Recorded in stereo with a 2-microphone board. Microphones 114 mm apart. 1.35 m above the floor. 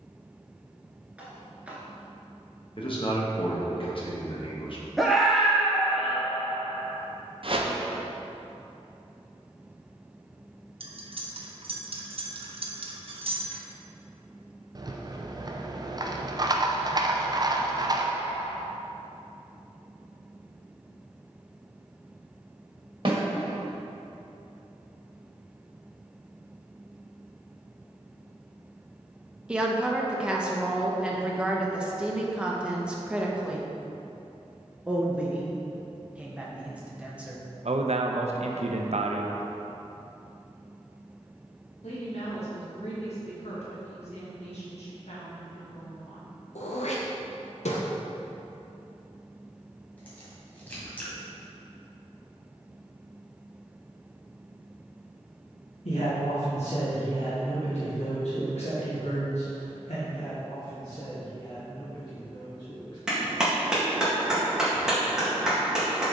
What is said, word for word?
It is not important, continued the Englishman. He uncovered the casserole and regarded the steaming contents critically. "Owed me," came back the instant answer. "O thou most impudent Bahri." Lady Malice was grievously hurt at the examination she found had been going on. He had often said he had no pity for those who accepted burdens, and he had often said he had no pity for those who accepted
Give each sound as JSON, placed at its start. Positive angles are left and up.
{"t": 1.2, "sound": "footsteps", "side_deg": -10, "distance_m": 1.3}
{"t": 2.8, "sound": "a man speaking", "side_deg": 50, "distance_m": 1.3}
{"t": 5.0, "sound": "a scream", "side_deg": 0, "distance_m": 1.4}
{"t": 7.4, "sound": "a whoosh", "side_deg": -50, "distance_m": 0.6}
{"t": 10.8, "sound": "cutlery clinking", "side_deg": -55, "distance_m": 0.6}
{"t": 14.8, "sound": "a rattle", "side_deg": -35, "distance_m": 0.5}
{"t": 23.1, "sound": "a snare drum", "side_deg": -45, "distance_m": 1.2}
{"t": 29.5, "sound": "a woman speaking", "side_deg": -10, "distance_m": 0.9}
{"t": 34.9, "sound": "a man speaking", "side_deg": -10, "distance_m": 1.1}
{"t": 37.6, "sound": "a man speaking", "side_deg": -70, "distance_m": 0.6}
{"t": 41.8, "sound": "a woman speaking", "side_deg": 70, "distance_m": 2.0}
{"t": 46.5, "sound": "throat clearing", "side_deg": 80, "distance_m": 0.8}
{"t": 50.0, "sound": "a crack", "side_deg": 15, "distance_m": 1.8}
{"t": 55.9, "sound": "a man speaking", "side_deg": 75, "distance_m": 1.3}
{"t": 60.1, "sound": "a man speaking", "side_deg": 35, "distance_m": 1.0}
{"t": 63.1, "sound": "a clap", "side_deg": -5, "distance_m": 1.7}